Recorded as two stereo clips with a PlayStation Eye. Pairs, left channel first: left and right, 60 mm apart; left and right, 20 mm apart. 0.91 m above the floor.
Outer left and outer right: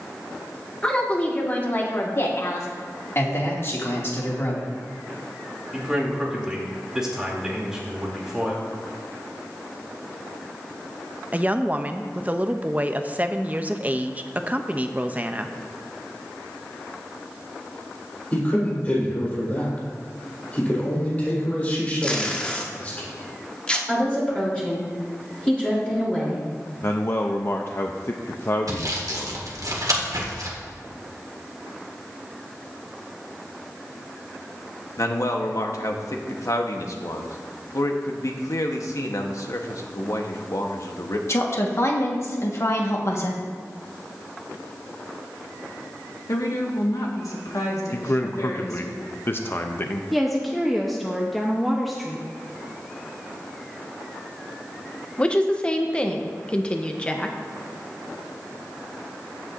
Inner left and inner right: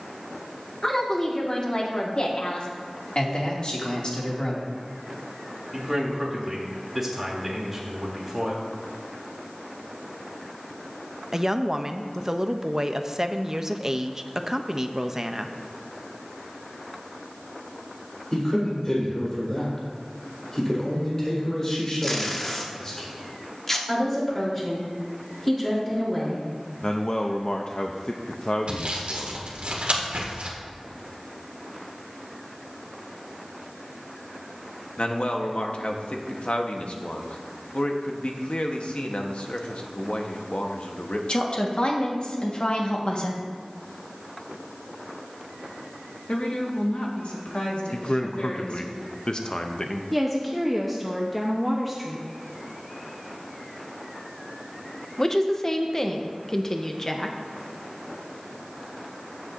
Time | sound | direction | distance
0.8 | a woman speaking | 20° left (ahead or behind) | 2 m
3.1 | a man speaking | 45° left (ahead or behind) | 2.5 m
5.7 | a man speaking | 10° right (ahead or behind) | 3 m
11.3 | a woman speaking | 25° right (ahead or behind) | 0.6 m
18.3 | a man speaking | 25° left (ahead or behind) | 4 m
22.0 | tape being pulled | 20° left (ahead or behind) | 1.1 m
23.9 | a woman speaking | 20° left (ahead or behind) | 3.5 m
26.8 | a man speaking | 40° left (ahead or behind) | 0.6 m
28.7 | sawing | 75° right (ahead or behind) | 1.7 m
35.0 | a man speaking | 60° left (ahead or behind) | 1.1 m
41.3 | a woman speaking | 50° left (ahead or behind) | 1.4 m
46.3 | a woman speaking | 65° left (ahead or behind) | 1.7 m
47.9 | a man speaking | 35° left (ahead or behind) | 0.6 m
50.1 | a woman speaking | centre (ahead or behind) | 0.9 m
55.2 | a woman speaking | 20° left (ahead or behind) | 0.8 m